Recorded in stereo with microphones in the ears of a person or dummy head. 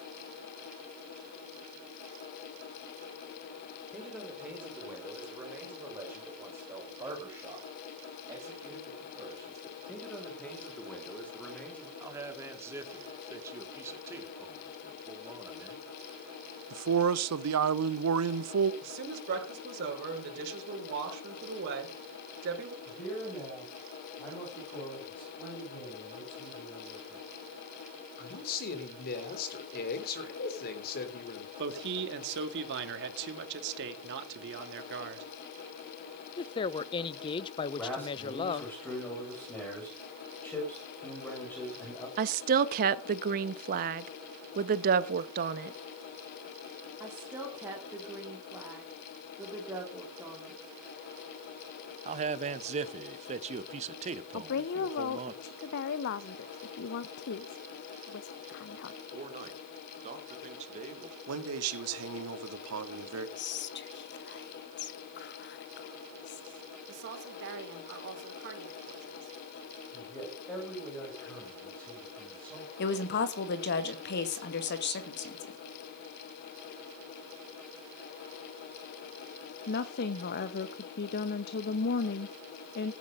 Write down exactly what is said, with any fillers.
Painted on the panes of the window is the remains of a legend that once spelled barber shop. Executed in flourishes. Painted on the panes of the window is the remains of... I'll have Aunt Zephyr fetch you a piece of tea for me. Hold on a minute. The forests of the island were in full... As soon as breakfast was over and the dishes were washed and put away, Debbie... Here and now, I must record a splendid day in which we remember. I don't see any nest or eggs or anything, said he. Both he and Sophie Viner had too much at stake not to be on their guard. If there were any gauge by which Last to measure love. Were strewn over the snares, chips and branches and up. I still kept the green flag with the dove worked on it. I still kept the green flag with the dove worked on it. I'll have Aunt Zephyr fetch you a piece of tater pone. I'll bring you a roll of chicoberry lozenges if you want teas. Whispered Kind Heart. Or night. Doctor thinks Dave will... One day she was hanging over the pond in the very... Streetlights Chronicles. The salts of barium are also cardiac poisons. It was impossible to judge a pace under such circumstances. Nothing, however, could be done until the morning, and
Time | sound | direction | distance
3.9 | a man speaking | 10° right (ahead or behind) | 4 m
9.9 | a man speaking | 5° left (ahead or behind) | 3.5 m
12.0 | a man speaking | 10° right (ahead or behind) | 3 m
16.7 | a man speaking | 80° right | 0.9 m
18.8 | a woman speaking | 55° right (ahead or behind) | 3.5 m
22.9 | a man speaking | 5° left (ahead or behind) | 8 m
28.2 | a man speaking | 60° left (ahead or behind) | 3 m
31.6 | a man speaking | 55° right (ahead or behind) | 2.5 m
36.4 | a woman speaking | 35° left (ahead or behind) | 0.7 m
37.8 | a man speaking | 5° left (ahead or behind) | 6.5 m
42.2 | a woman speaking | 45° right (ahead or behind) | 1.1 m
47.0 | a woman speaking | 15° right (ahead or behind) | 2.5 m
52.0 | a man speaking | 30° right (ahead or behind) | 0.8 m
54.3 | a woman speaking | 50° left (ahead or behind) | 0.7 m
59.1 | a man speaking | 35° right (ahead or behind) | 2.5 m
61.3 | a man speaking | 80° right | 2.5 m
63.4 | whispering | 55° left (ahead or behind) | 0.8 m
66.9 | a woman speaking | 60° right (ahead or behind) | 3.5 m
69.9 | a man speaking | 5° left (ahead or behind) | 8 m
72.8 | a woman speaking | 50° left (ahead or behind) | 2.0 m
79.7 | a woman speaking | 60° left (ahead or behind) | 1.0 m